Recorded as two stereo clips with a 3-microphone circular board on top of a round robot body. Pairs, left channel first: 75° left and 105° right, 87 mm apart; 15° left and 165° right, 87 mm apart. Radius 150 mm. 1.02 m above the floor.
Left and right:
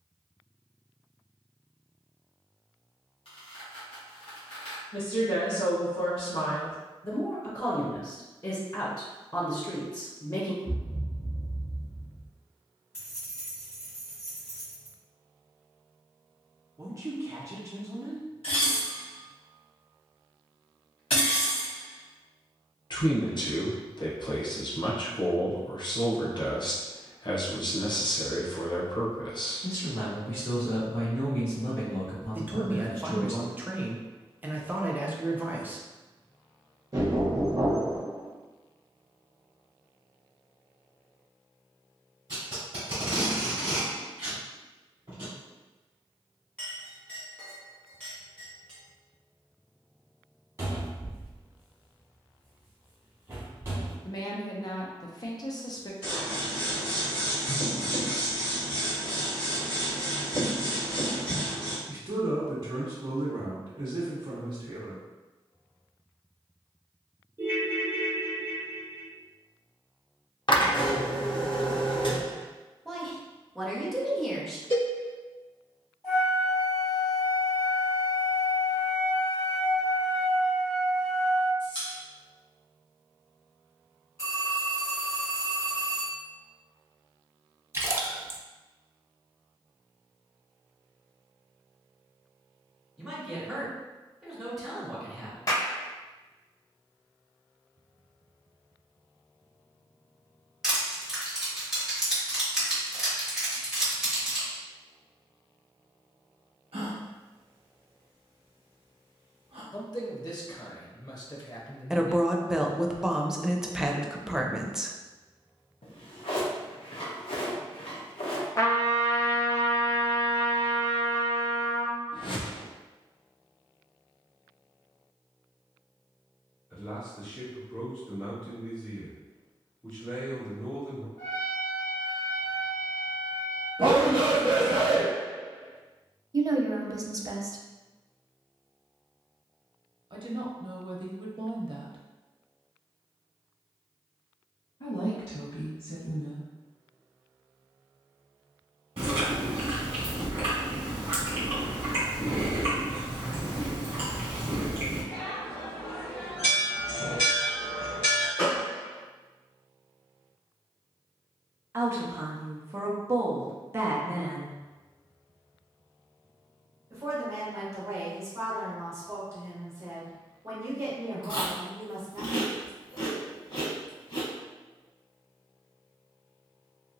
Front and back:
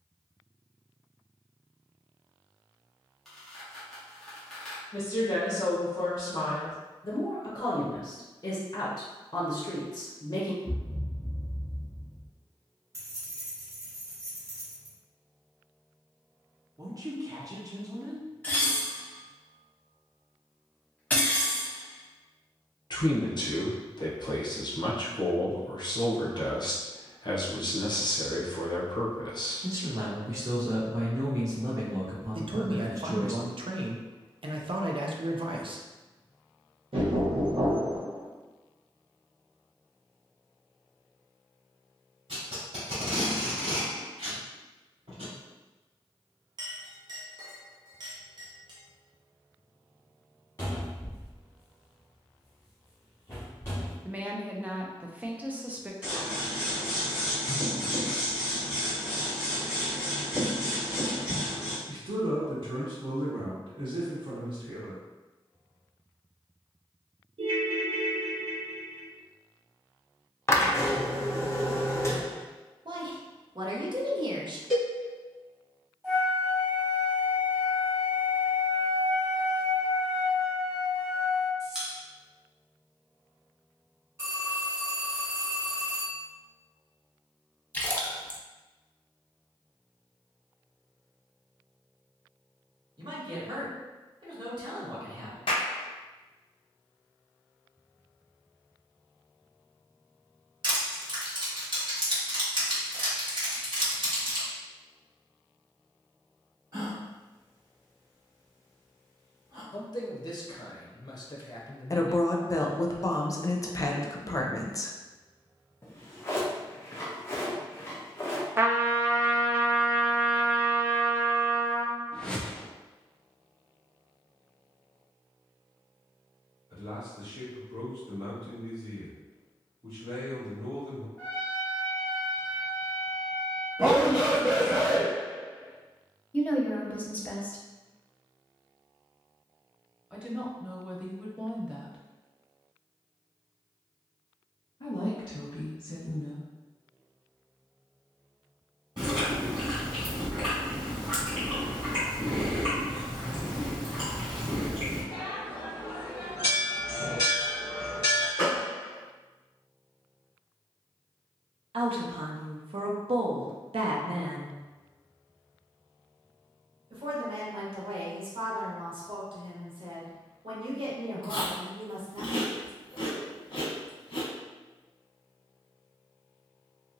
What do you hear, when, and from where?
3.2 s a squeak: 100° left, 1.0 m
4.9 s a woman speaking: 65° left, 0.9 m
7.0 s a woman speaking: 45° left, 0.9 m
10.7 s a thud: 135° right, 0.5 m
12.9 s keys jangling: 140° left, 0.9 m
16.8 s a woman speaking: 140° right, 0.8 m
18.4 s dishes clattering: 90° left, 1.0 m
22.9 s a man speaking: 45° left, 0.8 m
29.6 s a man speaking: 140° left, 1.2 m
32.3 s a man speaking: 170° right, 0.5 m
36.9 s knocking: 155° right, 0.8 m
42.3 s tape being pulled: 150° right, 1.0 m
46.6 s a clink: 155° left, 0.6 m
50.6 s a cupboard door: 50° right, 0.7 m
54.0 s a woman speaking: 120° left, 0.5 m
56.0 s scissors: 120° left, 1.9 m
61.9 s a man speaking: 145° right, 0.8 m
67.4 s a ringtone: 170° right, 0.5 m
70.5 s a drill: 70° left, 0.9 m
72.8 s a woman speaking: 165° left, 0.8 m
74.7 s a cowbell: 105° left, 1.5 m
76.0 s a flute: 130° left, 1.9 m
81.6 s a pop: 110° left, 0.8 m
84.2 s a phone ringing: 135° left, 1.7 m
87.7 s a splash: 55° right, 0.8 m
93.0 s a man speaking: 165° left, 1.8 m
95.5 s a clap: 25° left, 0.5 m
100.6 s crushing: 170° left, 1.5 m
106.7 s a gasp: 110° right, 0.5 m
109.7 s a man speaking: 45° left, 0.9 m
111.9 s a woman speaking: 20° right, 0.6 m
115.8 s a drawer: 75° left, 0.5 m
118.6 s a trumpet: 130° left, 0.5 m
122.1 s a whoosh: 95° left, 0.6 m
126.7 s a man speaking: 155° left, 1.6 m
131.2 s a trumpet: 60° left, 1.7 m
133.8 s a shout: 85° right, 0.9 m
136.3 s a woman speaking: 55° right, 0.7 m
140.1 s a woman speaking: 85° right, 0.9 m
144.8 s a woman speaking: 50° left, 1.1 m
149.0 s chewing: 125° right, 0.9 m
155.1 s a bell: 50° left, 1.2 m
158.4 s a gunshot: 55° left, 0.9 m
161.7 s a woman speaking: 165° right, 0.6 m
166.9 s a woman speaking: 160° right, 1.1 m
171.2 s chewing: 40° left, 1.0 m